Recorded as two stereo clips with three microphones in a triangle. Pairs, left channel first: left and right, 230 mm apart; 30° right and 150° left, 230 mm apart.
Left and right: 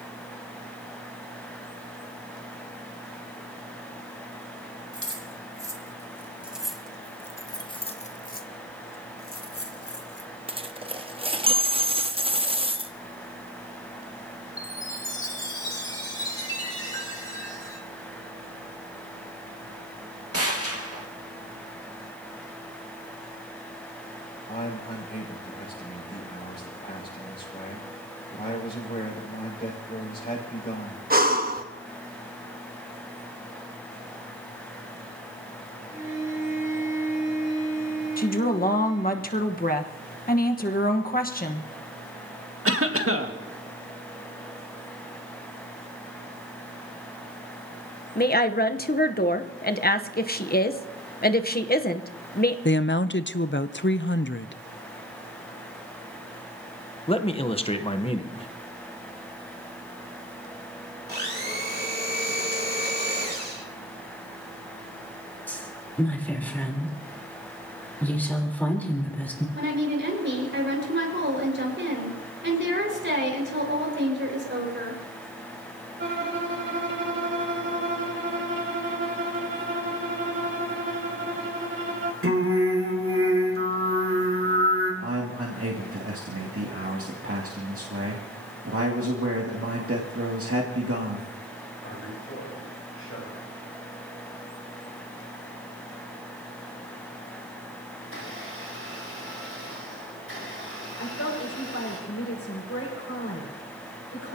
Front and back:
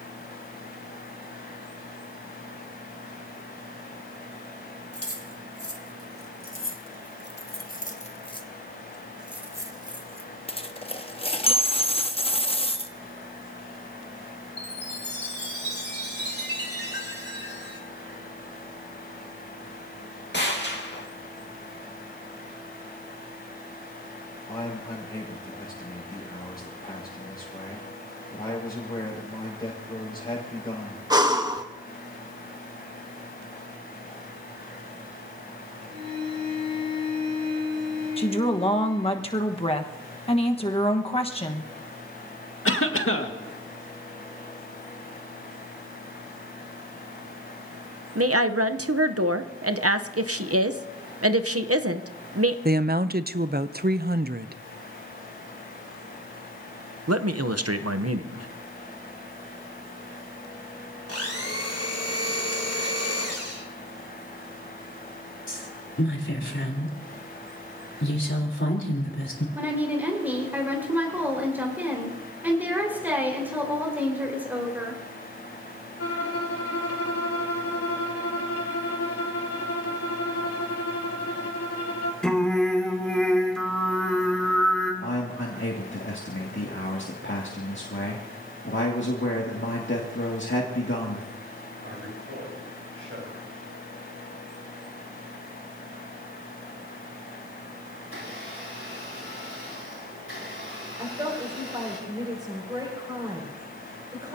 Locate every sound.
4.9 s keys jangling: 20° right, 2 m; by 10.3 s 90° left, 1.4 m
10.5 s a dropped coin: 60° right, 0.8 m
14.6 s a chime: 15° left, 3 m
20.3 s a gunshot: 75° right, 2 m
24.5 s a man speaking: 45° left, 6 m
31.1 s breathing: 135° right, 1.1 m
35.9 s a violin: 165° right, 4 m
38.2 s a woman speaking: 35° left, 1.3 m
42.6 s a cough: 60° right, 2.0 m
48.1 s a woman speaking: 135° left, 0.8 m
52.6 s a woman speaking: 115° left, 0.5 m
57.1 s a man speaking: 155° left, 0.8 m
61.1 s a blender: 40° right, 3 m
65.5 s a woman speaking: 5° left, 3.5 m
69.5 s a woman speaking: 125° right, 5 m
76.0 s a violin: 50° right, 3 m
82.2 s singing: 115° right, 2.5 m
85.0 s a man speaking: 70° right, 2 m
91.8 s a man speaking: 115° left, 7 m
98.0 s a blender: 120° left, 8.5 m
101.0 s a woman speaking: 80° left, 6 m